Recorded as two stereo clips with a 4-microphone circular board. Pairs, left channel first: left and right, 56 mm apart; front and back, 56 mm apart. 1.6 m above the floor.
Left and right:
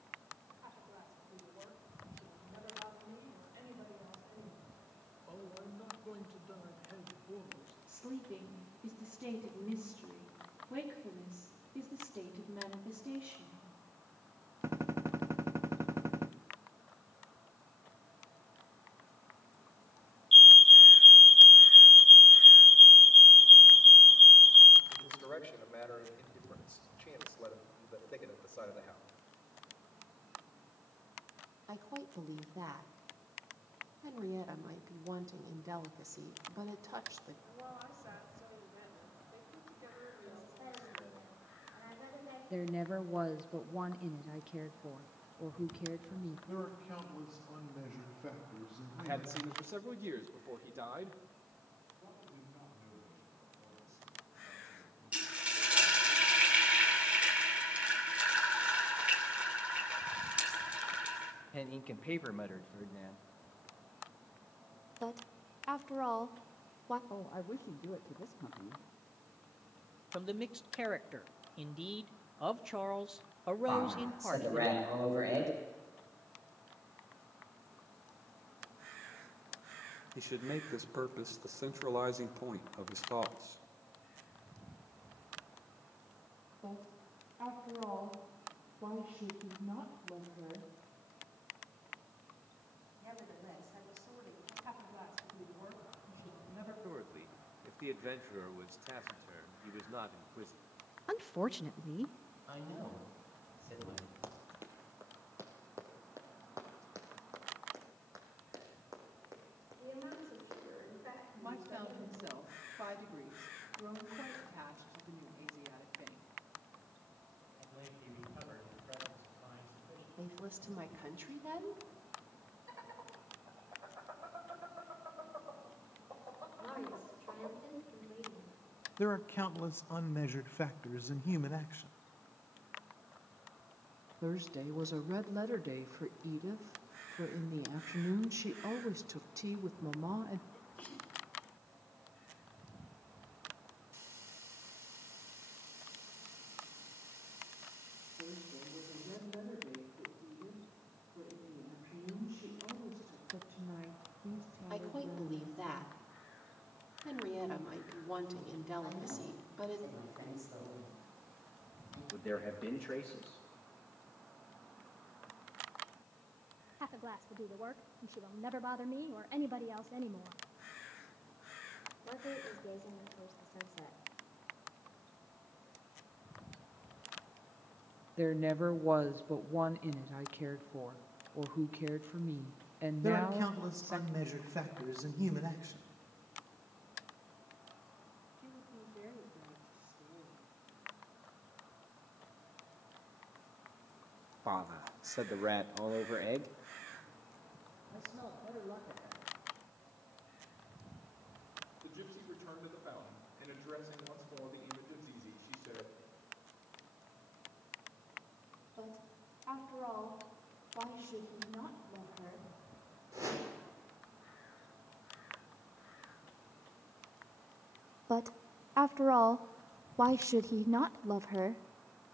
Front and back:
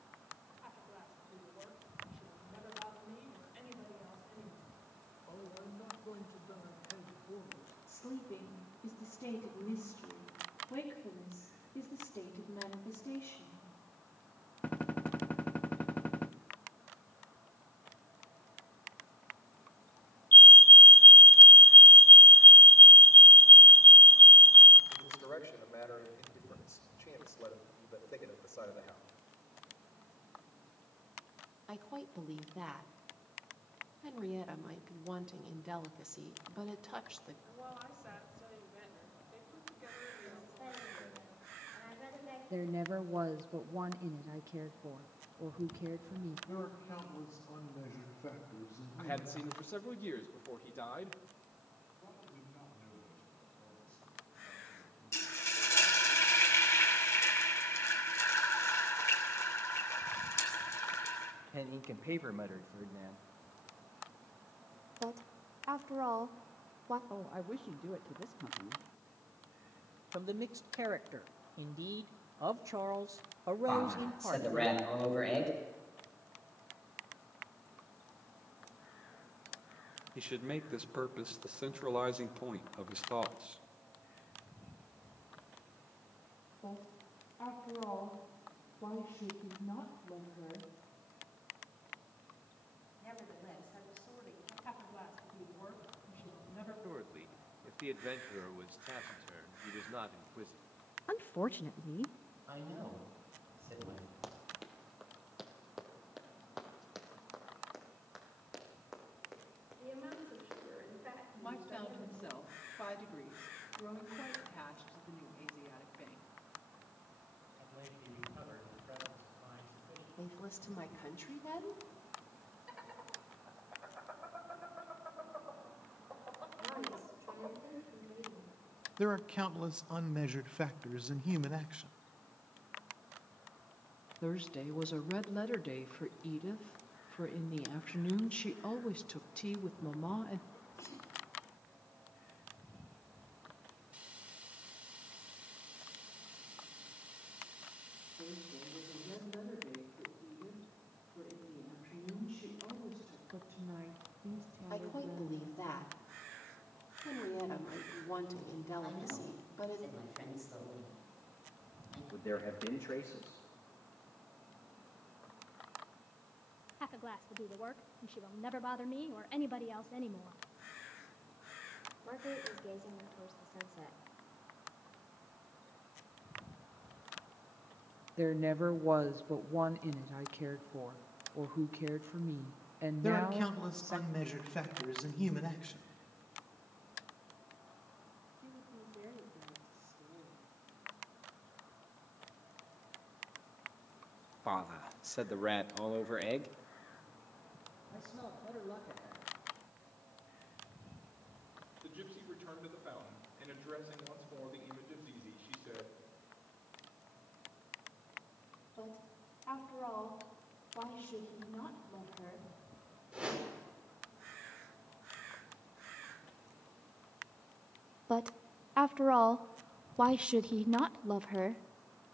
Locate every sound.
0.6 s a woman speaking: 95° right, 7 m
5.3 s a man speaking: 5° right, 5 m
7.9 s a woman speaking: 25° right, 3 m
14.6 s a gunshot: 55° right, 0.6 m
20.3 s a fire alarm: 10° left, 0.7 m
24.9 s a man speaking: 25° left, 3.5 m
31.7 s a woman speaking: 100° right, 1.5 m
37.5 s a woman speaking: 105° right, 4 m
40.2 s a woman speaking: 100° right, 6.5 m
42.5 s a woman speaking: 165° right, 0.8 m
46.5 s a man speaking: 15° right, 3 m
49.0 s a man speaking: 45° right, 1.9 m
52.0 s a man speaking: 65° right, 9.5 m
55.1 s frying: 25° right, 3 m
61.5 s a man speaking: 155° left, 1.1 m
65.0 s a woman speaking: straight behind, 0.7 m
67.1 s a man speaking: 100° left, 0.7 m
70.1 s a man speaking: 170° right, 0.6 m
73.7 s a man speaking: 80° right, 8 m
80.2 s a man speaking: 110° right, 1.2 m
86.6 s a woman speaking: 35° right, 3 m
93.0 s a woman speaking: 60° right, 8.5 m
94.7 s a woman speaking: 55° right, 9.5 m
96.8 s a man speaking: 120° right, 1.1 m
101.1 s a woman speaking: 5° right, 0.5 m
102.5 s a woman speaking: 140° right, 7 m
104.2 s running footsteps: 90° right, 2 m
109.8 s a woman speaking: 115° right, 6 m
111.4 s a woman speaking: 60° right, 3 m
117.6 s a man speaking: 135° right, 8.5 m
120.2 s a woman speaking: 40° right, 2 m
122.7 s laughter: 105° right, 6.5 m
126.6 s a woman speaking: 165° right, 6 m
129.0 s a man speaking: 115° left, 0.7 m
134.2 s a woman speaking: 65° right, 1.2 m
140.5 s a sneeze: 15° left, 5 m
143.9 s frying: 115° right, 2.5 m
148.2 s a woman speaking: 70° right, 4.5 m
153.3 s a woman speaking: 135° right, 1.8 m
154.7 s a woman speaking: 10° right, 3.5 m
158.8 s a woman speaking: 85° right, 10 m
162.1 s a man speaking: 10° left, 3 m
166.8 s a woman speaking: 65° right, 0.6 m
172.1 s a woman speaking: 105° left, 1.5 m
178.2 s a woman speaking: 140° right, 1.0 m
183.0 s a man speaking: 75° right, 2.5 m
188.4 s a woman speaking: 150° right, 3 m
194.4 s a man speaking: 90° right, 0.8 m
197.9 s a man speaking: 75° right, 2.5 m
201.8 s a man speaking: 120° right, 4 m
208.8 s a woman speaking: 50° right, 4 m
213.1 s a whoosh: 105° right, 7 m
218.1 s a woman speaking: 110° right, 0.5 m